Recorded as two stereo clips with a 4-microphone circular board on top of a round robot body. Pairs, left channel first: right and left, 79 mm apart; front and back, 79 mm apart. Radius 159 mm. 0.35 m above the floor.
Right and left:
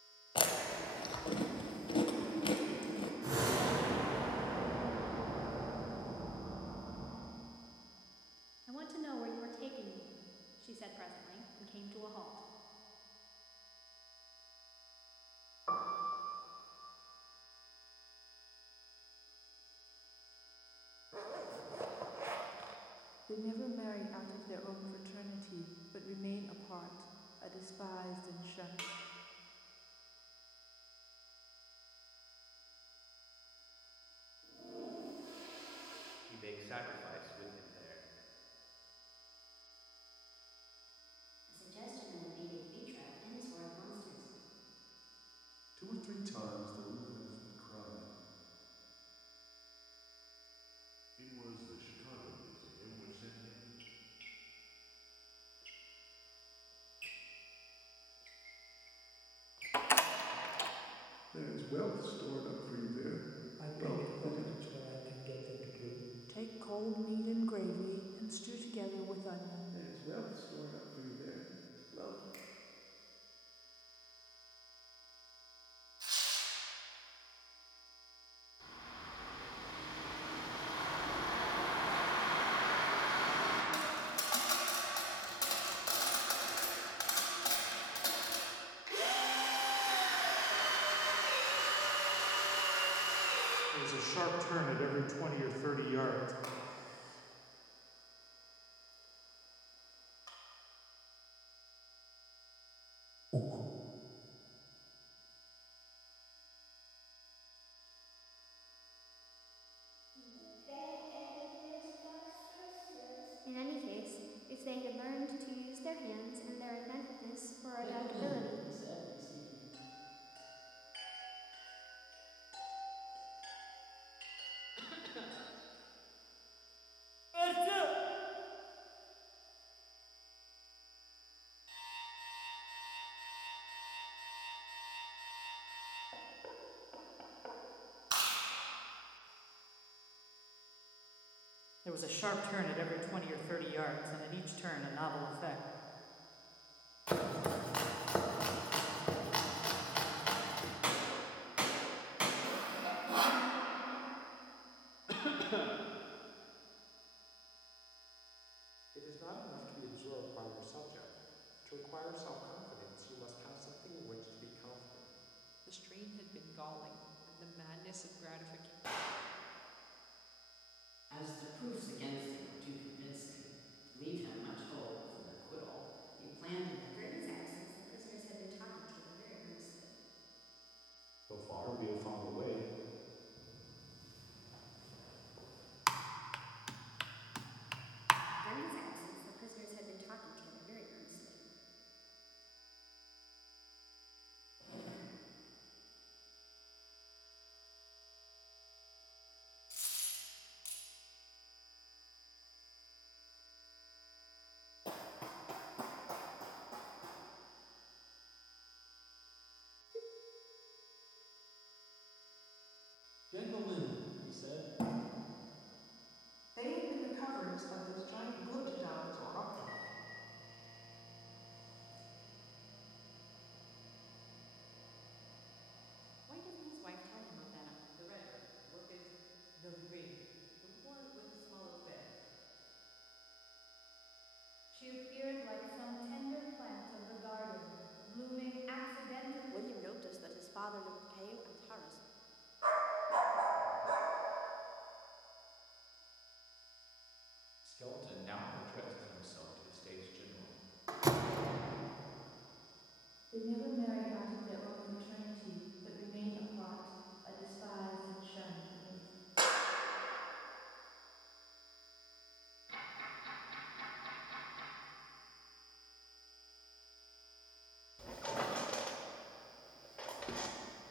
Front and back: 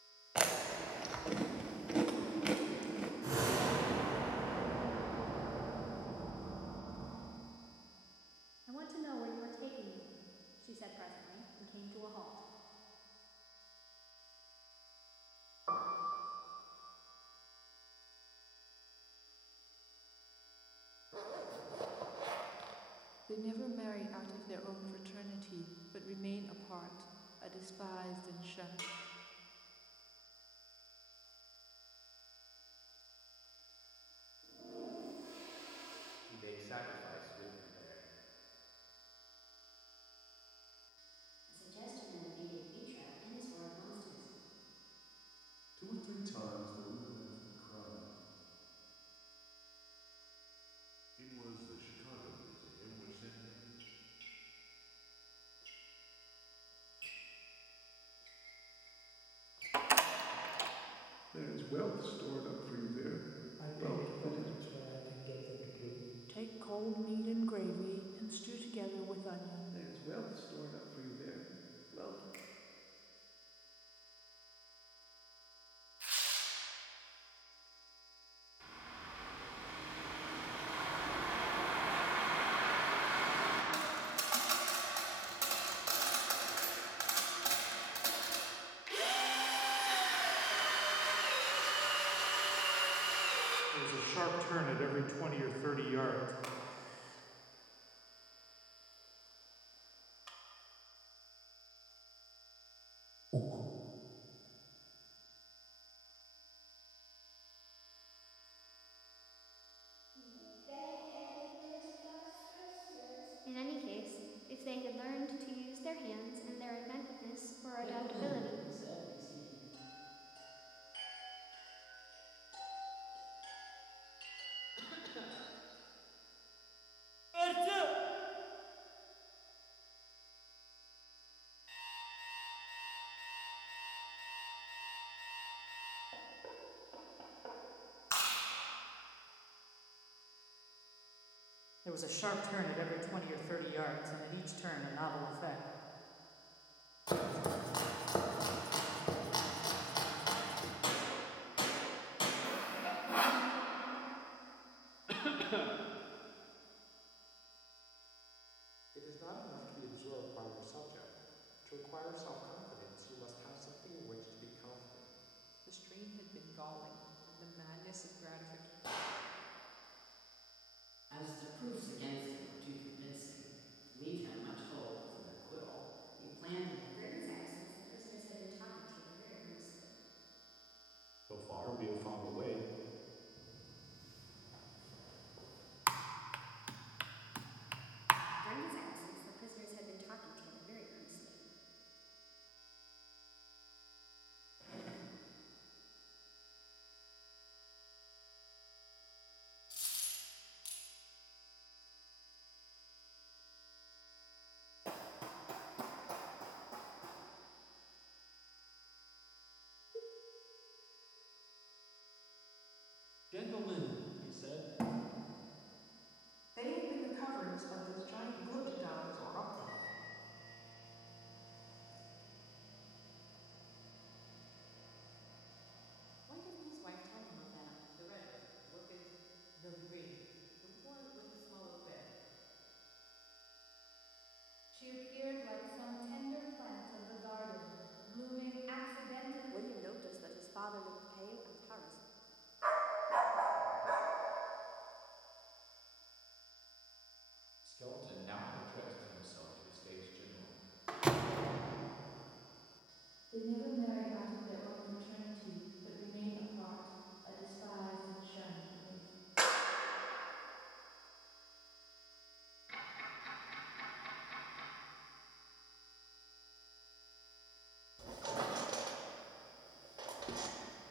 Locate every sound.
0.3 s chewing: 100° right, 0.6 m
3.2 s a whoosh: 140° left, 2 m
8.7 s a woman speaking: straight behind, 1.0 m
15.7 s a piano: 155° right, 1.7 m
21.1 s a zipper: 150° left, 0.7 m
23.3 s a woman speaking: 90° right, 1.0 m
28.8 s a snare drum: 15° left, 1.8 m
34.4 s a toilet flushing: 135° left, 2.5 m
36.3 s a man speaking: 20° left, 1.5 m
41.5 s a woman speaking: 15° left, 3 m
45.8 s a man speaking: straight ahead, 2 m
51.2 s a man speaking: 135° left, 1.3 m
53.8 s a squeak: 160° left, 1.0 m
59.7 s a door slam: 135° right, 0.7 m
61.3 s a man speaking: 70° right, 1.2 m
63.6 s a man speaking: 35° left, 2 m
66.3 s a woman speaking: 55° right, 1.0 m
69.7 s a man speaking: 100° left, 1.1 m
72.3 s a finger snap: 125° left, 2 m
76.0 s tearing paper: 115° left, 1.3 m
78.6 s a bird: 115° right, 1.6 m
83.7 s a dropped coin: 130° right, 1.5 m
88.9 s a drill: 90° left, 1.8 m
93.7 s a man speaking: 55° right, 1.3 m
96.4 s a crack: 90° right, 1.8 m
103.3 s breathing: 155° left, 0.7 m
110.2 s singing: 160° right, 3.5 m
113.5 s a woman speaking: 70° left, 1.2 m
117.8 s a man speaking: 45° left, 3 m
119.7 s a chime: 30° left, 3 m
124.8 s a cough: 15° left, 2 m
127.3 s a scream: 110° right, 1.3 m
131.7 s an alarm clock: 75° left, 3 m
136.1 s knocking: 175° left, 1.8 m
138.1 s chewing: 60° left, 1.6 m
141.8 s a man speaking: 35° right, 1.2 m
147.1 s chopping: 15° right, 1.1 m
150.8 s a gunshot: 15° left, 0.9 m
152.4 s sawing: 70° left, 0.9 m
155.1 s a cough: 70° right, 1.0 m
158.9 s a man speaking: 40° right, 1.4 m
165.7 s a woman speaking: 175° right, 1.2 m
168.8 s a gunshot: 15° right, 1.7 m
171.1 s a man speaking: 170° right, 4 m
176.9 s a woman speaking: 170° right, 2 m
181.3 s a man speaking: 120° right, 2 m
183.4 s footsteps: 115° left, 0.9 m; by 185.8 s 155° left, 1.9 m
185.9 s typing on a keyboard: 165° left, 0.7 m
188.4 s a woman speaking: 140° left, 1.5 m
194.6 s a drawer: 80° right, 0.6 m
199.7 s a dropped coin: 30° right, 0.7 m
204.8 s running footsteps: 115° right, 0.6 m; by 207.2 s 135° left, 2.5 m
209.9 s a cowbell: 30° left, 1.0 m
213.3 s a man speaking: 105° left, 2 m
214.8 s a thud: 85° right, 0.9 m
216.6 s a woman speaking: 45° right, 1.7 m
219.5 s a microwave: 25° left, 2 m
226.3 s a woman speaking: 25° left, 1.6 m
228.0 s a man speaking: 40° left, 2.5 m
234.7 s a woman speaking: 160° right, 2 m
239.5 s a woman speaking: straight behind, 1.0 m
242.6 s a dog barking: 110° left, 1.4 m
247.7 s a man speaking: straight behind, 2.5 m
250.9 s a door slam: 105° left, 0.9 m
253.3 s a woman speaking: 5° right, 2.5 m
259.4 s a clap: 100° left, 2 m
262.7 s ticking: 95° left, 2.5 m
268.0 s a squeak: 160° right, 0.9 m